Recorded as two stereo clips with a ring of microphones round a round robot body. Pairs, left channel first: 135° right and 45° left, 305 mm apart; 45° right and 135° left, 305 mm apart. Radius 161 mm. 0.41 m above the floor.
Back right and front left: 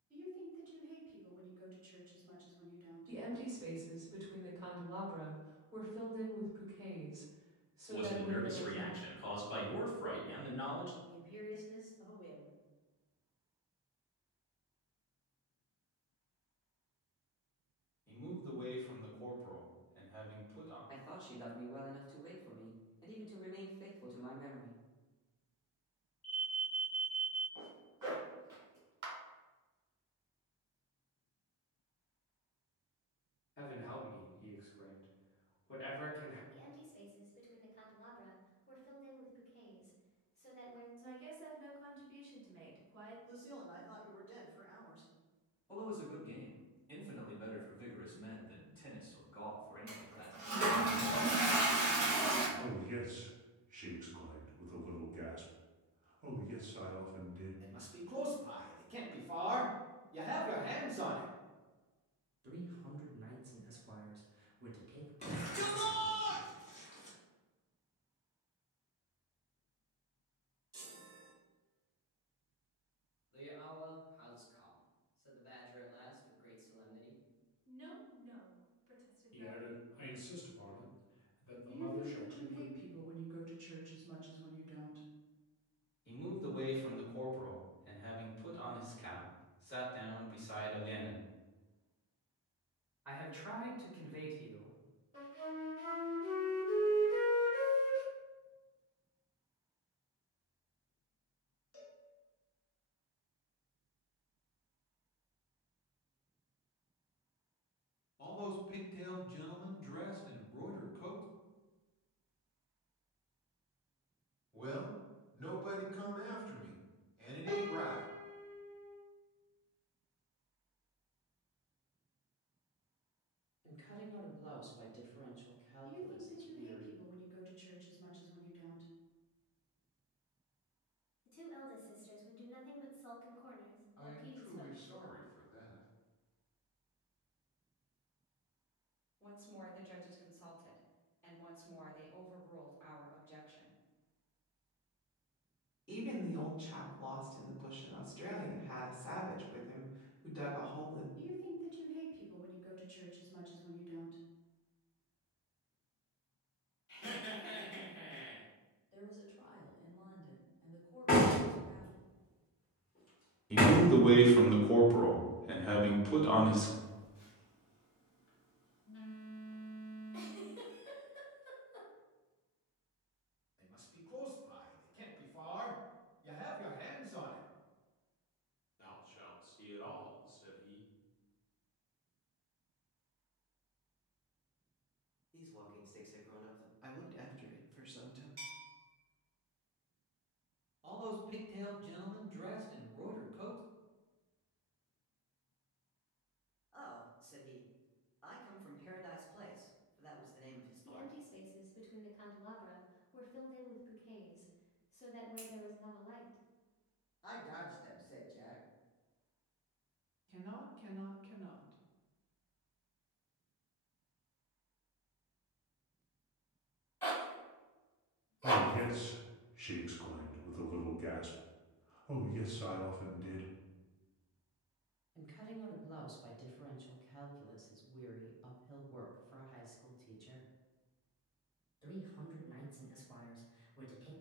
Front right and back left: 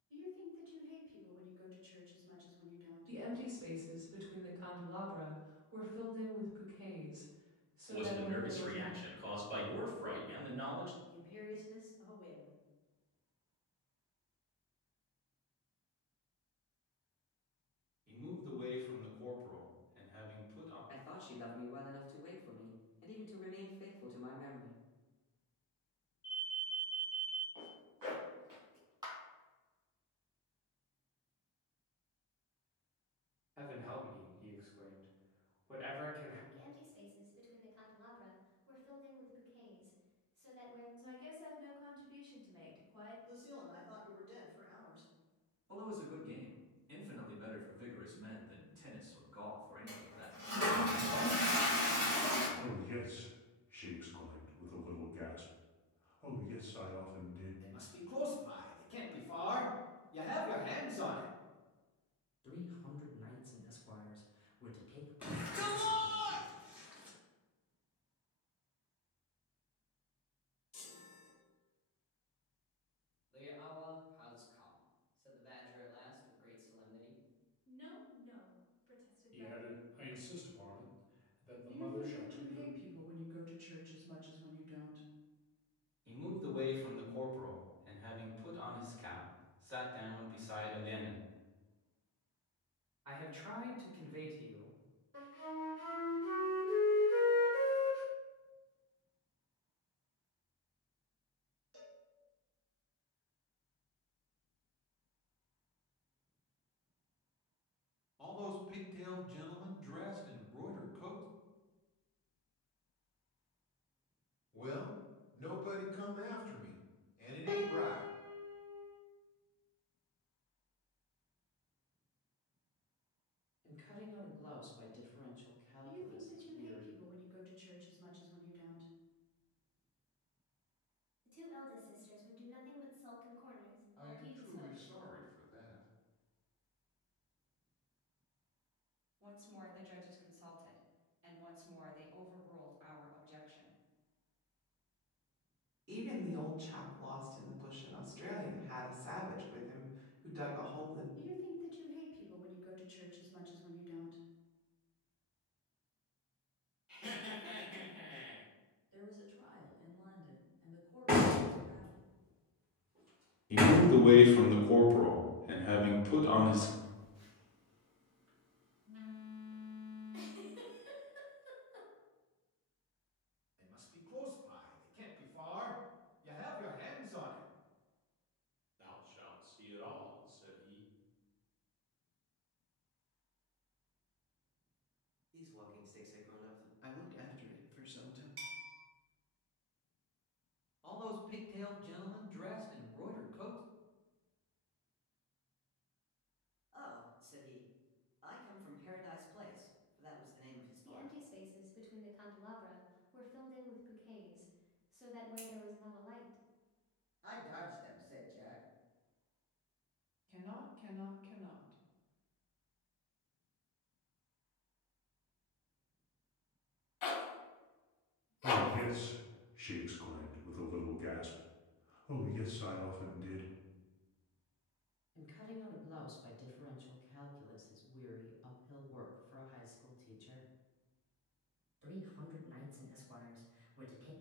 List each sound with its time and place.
0.1 s a woman speaking: 100° left, 1.2 m
3.1 s a woman speaking: 120° left, 1.5 m
7.9 s a man speaking: 170° right, 1.5 m
11.1 s a woman speaking: 90° right, 1.1 m
18.1 s a man speaking: 150° left, 1.4 m
20.9 s a man speaking: 80° right, 0.8 m
26.2 s an alarm: 120° right, 1.5 m
27.6 s a zipper: 125° left, 1.3 m
29.0 s a clap: 65° left, 0.6 m
33.6 s a man speaking: 145° right, 1.1 m
36.5 s a woman speaking: 160° left, 1.7 m
41.0 s a woman speaking: 65° left, 1.0 m
43.2 s a woman speaking: 140° left, 1.5 m
45.7 s a man speaking: 155° left, 1.7 m
49.9 s a toilet flushing: 95° left, 1.5 m
52.6 s a man speaking: 30° left, 0.9 m
57.6 s a man speaking: straight ahead, 1.2 m
62.4 s a man speaking: 15° left, 1.0 m
65.2 s a shout: 145° right, 0.9 m
70.7 s a chime: 15° right, 1.2 m
73.3 s a man speaking: 130° right, 1.8 m
77.7 s a woman speaking: 105° left, 1.8 m
79.3 s a man speaking: 130° right, 1.5 m
81.7 s a woman speaking: 95° left, 1.5 m
86.0 s a man speaking: straight behind, 1.4 m
93.0 s a man speaking: 130° left, 1.7 m
95.1 s a flute: 170° left, 1.8 m
101.7 s a cowbell: 175° right, 0.9 m
108.2 s a man speaking: 140° right, 0.8 m
114.5 s a man speaking: 55° right, 1.5 m
117.5 s a piano: 145° left, 0.8 m
123.6 s a woman speaking: 85° right, 1.0 m
125.8 s a woman speaking: 160° left, 1.9 m
131.2 s a woman speaking: 135° right, 1.8 m
134.0 s a man speaking: 135° right, 1.8 m
139.2 s a woman speaking: 145° left, 1.6 m
145.9 s a woman speaking: 160° left, 1.6 m
151.2 s a woman speaking: 45° right, 1.4 m
156.9 s laughter: 140° right, 1.4 m
158.9 s a woman speaking: 160° left, 1.9 m
161.1 s a door slam: straight behind, 1.1 m
163.5 s a man speaking: 50° right, 0.8 m
166.8 s a phone buzzing: 175° left, 1.3 m
170.1 s a giggle: straight behind, 1.9 m
173.6 s a man speaking: 150° left, 1.9 m
178.8 s a man speaking: straight behind, 0.9 m
185.3 s a man speaking: 145° left, 0.9 m
186.8 s a man speaking: 45° right, 1.0 m
188.4 s a bell: 120° left, 0.6 m
190.8 s a man speaking: 35° left, 0.9 m
196.7 s a man speaking: 145° left, 1.0 m
200.8 s a woman speaking: 135° right, 0.7 m
205.4 s scissors: 130° left, 0.8 m
207.2 s a woman speaking: 165° left, 1.0 m
210.3 s a woman speaking: 85° left, 1.0 m
217.0 s a zipper: 50° right, 0.8 m
218.4 s a man speaking: 45° right, 1.0 m
225.2 s a woman speaking: 45° right, 1.0 m
231.8 s a man speaking: 150° left, 1.7 m